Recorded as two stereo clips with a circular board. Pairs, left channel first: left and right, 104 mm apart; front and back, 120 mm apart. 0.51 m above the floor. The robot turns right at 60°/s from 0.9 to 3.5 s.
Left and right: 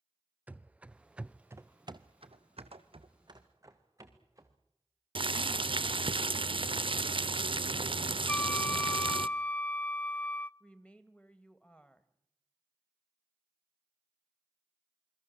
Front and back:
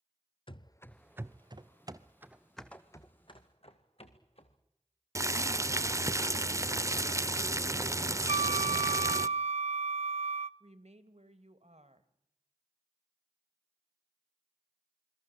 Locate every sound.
0.5 s running footsteps: 20° right, 0.7 m; by 4.6 s 35° right, 3.5 m
5.2 s boiling: 115° right, 0.5 m
8.3 s a flute: 165° left, 0.5 m
10.6 s a woman speaking: 170° left, 2 m